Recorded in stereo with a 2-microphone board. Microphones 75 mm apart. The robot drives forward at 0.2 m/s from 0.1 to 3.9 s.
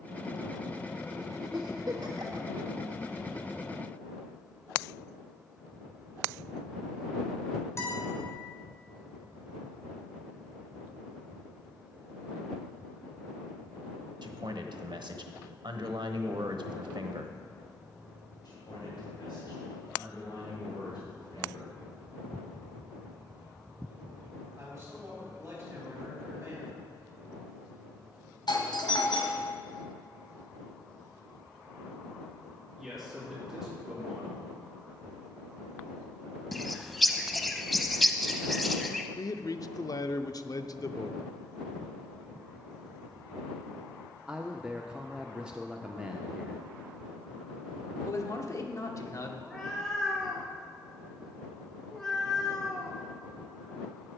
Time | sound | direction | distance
1.5 | a giggle | 65° right (ahead or behind) | 1.5 m
7.8 | a guitar | 40° left (ahead or behind) | 2.5 m
14.2 | a man speaking | 80° right | 1.0 m
18.4 | a man speaking | 70° left (ahead or behind) | 3.5 m
24.6 | a man speaking | 30° right (ahead or behind) | 3.5 m
28.5 | a doorbell | 70° left (ahead or behind) | 1.3 m
32.8 | a man speaking | 5° right (ahead or behind) | 2.5 m
36.5 | a bird | centre (ahead or behind) | 0.7 m
39.2 | a man speaking | 50° left (ahead or behind) | 0.6 m
44.3 | a man speaking | 10° right (ahead or behind) | 0.5 m
48.0 | a man speaking | 45° left (ahead or behind) | 1.3 m
49.4 | a cat meowing | 5° left (ahead or behind) | 2 m